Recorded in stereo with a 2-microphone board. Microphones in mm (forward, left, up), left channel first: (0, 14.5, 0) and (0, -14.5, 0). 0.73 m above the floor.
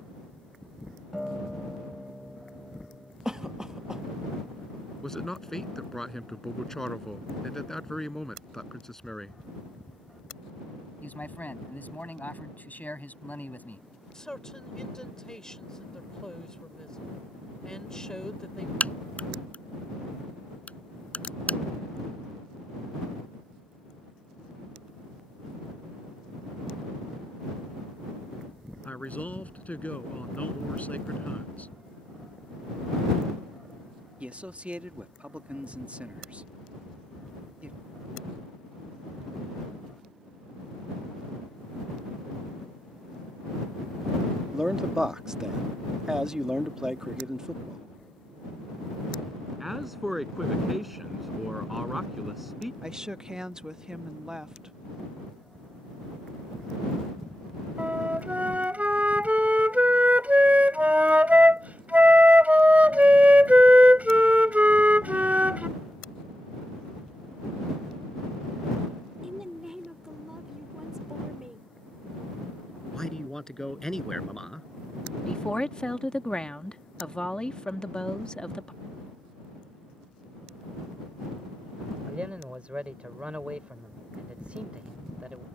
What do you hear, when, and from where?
1.1 s a guitar: centre (ahead or behind)
3.2 s a cough: 25° right (ahead or behind)
5.0 s a man speaking: 15° left (ahead or behind)
11.0 s a man speaking: 80° left
14.1 s a man speaking: 25° left (ahead or behind)
18.8 s a crack: 60° left (ahead or behind)
28.8 s a man speaking: 55° left (ahead or behind)
34.2 s a man speaking: 50° right (ahead or behind)
44.5 s a man speaking: 20° right (ahead or behind)
49.6 s a man speaking: 5° right (ahead or behind)
52.8 s a woman speaking: 25° right (ahead or behind)
57.8 s a flute: 60° right (ahead or behind)
69.2 s a woman speaking: 20° right (ahead or behind)
72.9 s a man speaking: 15° left (ahead or behind)
75.3 s a woman speaking: 30° left (ahead or behind)
82.1 s a man speaking: 45° right (ahead or behind)